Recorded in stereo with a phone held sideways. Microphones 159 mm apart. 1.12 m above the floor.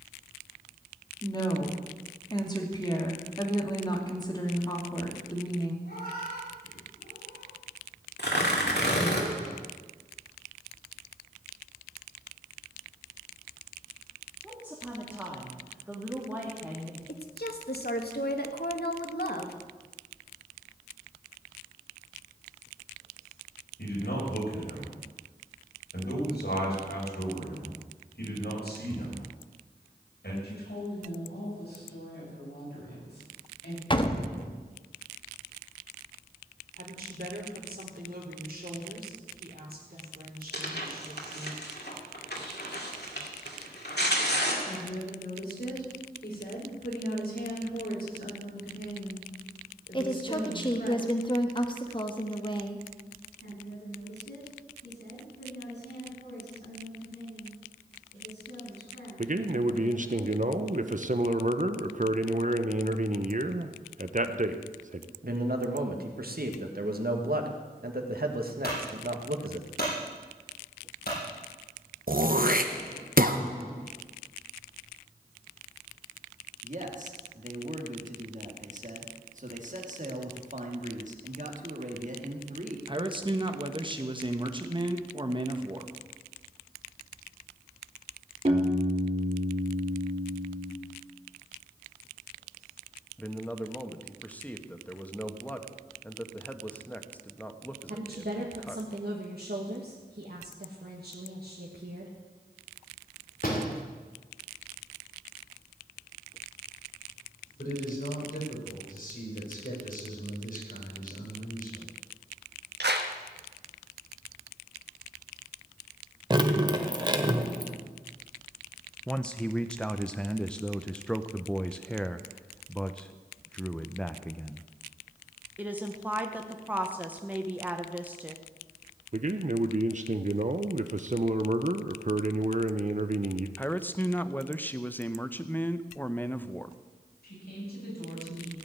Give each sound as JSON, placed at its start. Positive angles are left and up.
{"t": 1.2, "sound": "a woman speaking", "side_deg": 25, "distance_m": 2.5}
{"t": 5.8, "sound": "a cat meowing", "side_deg": 65, "distance_m": 5.0}
{"t": 8.2, "sound": "tearing paper", "side_deg": 90, "distance_m": 2.5}
{"t": 14.4, "sound": "a woman speaking", "side_deg": -5, "distance_m": 2.0}
{"t": 17.1, "sound": "a woman speaking", "side_deg": 70, "distance_m": 1.7}
{"t": 23.8, "sound": "a man speaking", "side_deg": 75, "distance_m": 6.0}
{"t": 30.4, "sound": "a woman speaking", "side_deg": 75, "distance_m": 9.0}
{"t": 33.9, "sound": "a door slam", "side_deg": 30, "distance_m": 1.1}
{"t": 36.8, "sound": "a woman speaking", "side_deg": -60, "distance_m": 3.5}
{"t": 40.5, "sound": "tearing paper", "side_deg": 80, "distance_m": 2.5}
{"t": 44.6, "sound": "a woman speaking", "side_deg": 65, "distance_m": 4.5}
{"t": 49.9, "sound": "a woman speaking", "side_deg": 30, "distance_m": 1.4}
{"t": 53.4, "sound": "a woman speaking", "side_deg": 85, "distance_m": 8.5}
{"t": 59.2, "sound": "a man speaking", "side_deg": -50, "distance_m": 0.9}
{"t": 65.2, "sound": "a man speaking", "side_deg": -65, "distance_m": 1.7}
{"t": 68.6, "sound": "a clunk", "side_deg": 70, "distance_m": 6.5}
{"t": 72.1, "sound": "throat clearing", "side_deg": -60, "distance_m": 0.9}
{"t": 76.6, "sound": "a man speaking", "side_deg": -50, "distance_m": 2.0}
{"t": 82.9, "sound": "a man speaking", "side_deg": -30, "distance_m": 1.4}
{"t": 88.5, "sound": "a piano", "side_deg": -40, "distance_m": 4.0}
{"t": 93.2, "sound": "a man speaking", "side_deg": 10, "distance_m": 1.2}
{"t": 97.9, "sound": "a woman speaking", "side_deg": -70, "distance_m": 1.6}
{"t": 103.4, "sound": "a door slam", "side_deg": 60, "distance_m": 2.5}
{"t": 107.6, "sound": "a man speaking", "side_deg": 55, "distance_m": 5.0}
{"t": 112.8, "sound": "a clap", "side_deg": -85, "distance_m": 1.3}
{"t": 116.3, "sound": "dripping", "side_deg": -25, "distance_m": 1.1}
{"t": 119.1, "sound": "a man speaking", "side_deg": 5, "distance_m": 0.6}
{"t": 125.6, "sound": "a woman speaking", "side_deg": -10, "distance_m": 1.0}
{"t": 129.1, "sound": "a man speaking", "side_deg": -45, "distance_m": 0.7}
{"t": 133.6, "sound": "a man speaking", "side_deg": 10, "distance_m": 0.6}
{"t": 137.2, "sound": "a woman speaking", "side_deg": 65, "distance_m": 8.5}